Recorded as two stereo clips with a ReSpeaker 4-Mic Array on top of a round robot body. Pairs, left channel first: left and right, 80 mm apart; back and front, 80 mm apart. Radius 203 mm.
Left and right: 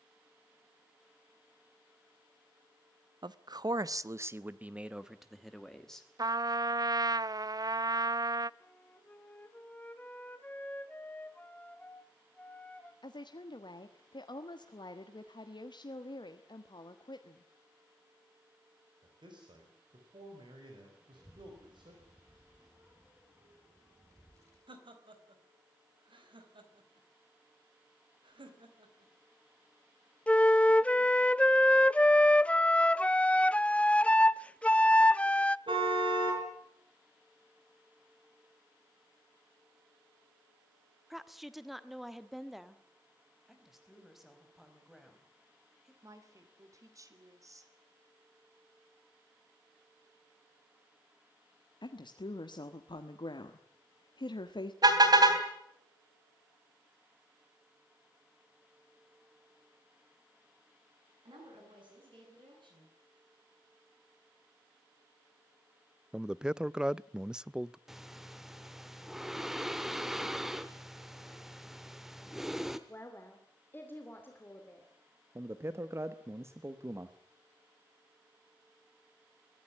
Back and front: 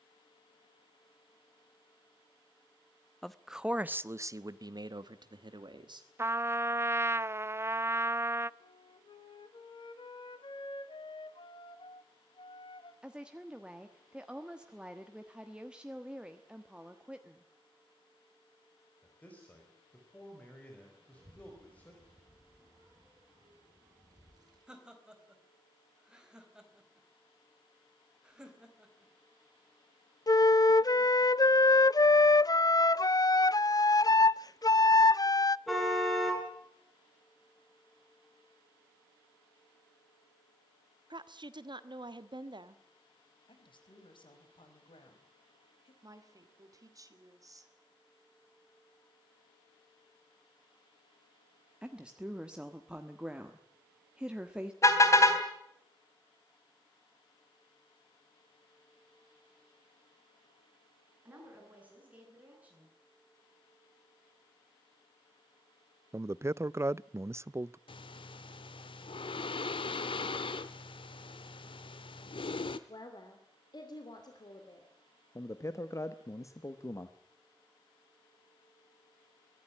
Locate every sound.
3.2 s a man speaking: 95° right, 1.1 m; by 6.1 s 10° left, 1.9 m
6.2 s a trumpet: 55° right, 0.6 m
8.6 s a flute: 165° left, 0.9 m
13.0 s a woman speaking: 75° left, 1.5 m
19.0 s a man speaking: 110° right, 5 m
21.1 s a child speaking: 35° right, 5.5 m
24.7 s laughter: 80° right, 4.5 m
30.3 s a flute: 160° left, 0.6 m
35.7 s a car horn: 90° right, 5 m
41.1 s a woman speaking: straight ahead, 1.6 m
43.5 s a woman speaking: 175° right, 4.5 m
46.0 s a woman speaking: 45° right, 3 m
51.8 s a woman speaking: 75° left, 1.5 m
54.8 s a car horn: 130° right, 3.5 m
61.2 s a woman speaking: 70° right, 10 m
66.1 s a man speaking: 15° right, 0.6 m
67.9 s breathing: 175° right, 0.6 m
72.9 s a woman speaking: 155° left, 3 m
75.3 s a man speaking: 140° right, 1.3 m